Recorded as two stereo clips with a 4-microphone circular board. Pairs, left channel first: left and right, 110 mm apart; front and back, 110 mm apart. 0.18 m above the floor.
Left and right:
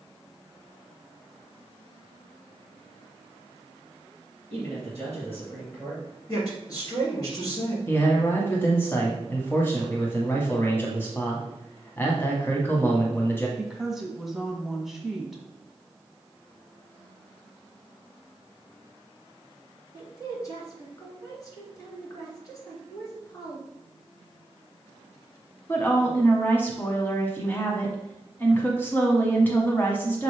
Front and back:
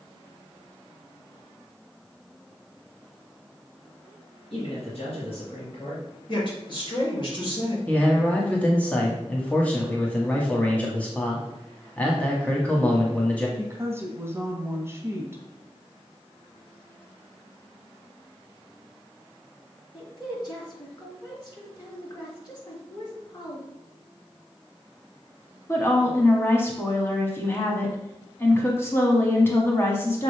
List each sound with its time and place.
4.5 s a man speaking: 30° left, 3 m
6.3 s a man speaking: 40° left, 3 m
7.9 s a man speaking: 55° left, 1.1 m
13.6 s a woman speaking: 170° right, 1.3 m
19.9 s a woman speaking: 40° left, 2.5 m
25.7 s a woman speaking: 40° left, 1.2 m